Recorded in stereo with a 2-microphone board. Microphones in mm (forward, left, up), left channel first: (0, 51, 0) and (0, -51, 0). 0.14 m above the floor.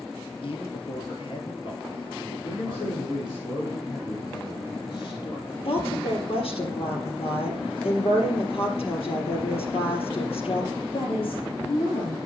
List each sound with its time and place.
0.4 s a man speaking: 60° left (ahead or behind), 2.5 m
2.4 s a man speaking: 55° left (ahead or behind), 7.5 m
3.9 s a man speaking: 50° left (ahead or behind), 3 m
5.7 s a woman speaking: 70° left (ahead or behind), 3 m
10.9 s a woman speaking: 60° left (ahead or behind), 5.5 m